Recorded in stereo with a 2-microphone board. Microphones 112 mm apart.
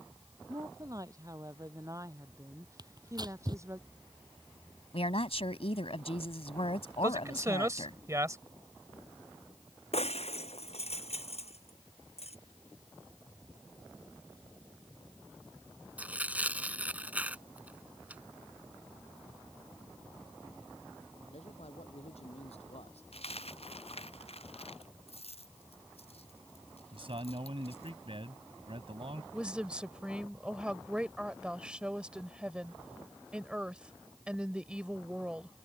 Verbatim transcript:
More polite, however, than I had been, he left his... We are not sure either of Jesus' words or Does it of his concern character. us? He asked. Measured by what religion means to us. He saw no one in the creek bed. At the long Wisdom supreme, oh how great art thou showest in heaven, in earth, and in the evil world.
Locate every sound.
0.5 s a woman speaking: 30° right (ahead or behind); by 3.8 s 25° right (ahead or behind)
2.8 s tearing paper: 40° right (ahead or behind)
4.9 s a woman speaking: 60° left (ahead or behind)
7.0 s a man speaking: 30° right (ahead or behind)
9.9 s breaking glass: 70° left (ahead or behind)
16.0 s tearing paper: 15° right (ahead or behind)
21.3 s a man speaking: 70° left (ahead or behind)
23.1 s a dropped coin: 65° left (ahead or behind)
26.9 s a man speaking: 55° right (ahead or behind)
29.3 s a woman speaking: 10° right (ahead or behind)